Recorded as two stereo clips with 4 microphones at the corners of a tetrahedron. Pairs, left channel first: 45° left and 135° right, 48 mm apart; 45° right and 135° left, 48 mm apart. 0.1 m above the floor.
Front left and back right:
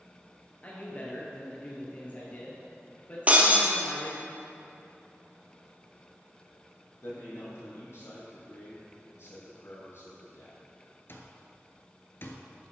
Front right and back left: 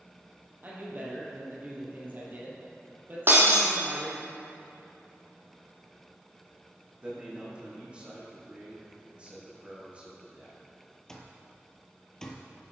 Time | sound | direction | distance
0.6 | a man speaking | 95° left | 2.5 m
3.3 | breaking glass | 170° left | 1.6 m
7.0 | a man speaking | 70° left | 3.5 m
11.1 | an alarm clock | 30° left | 1.1 m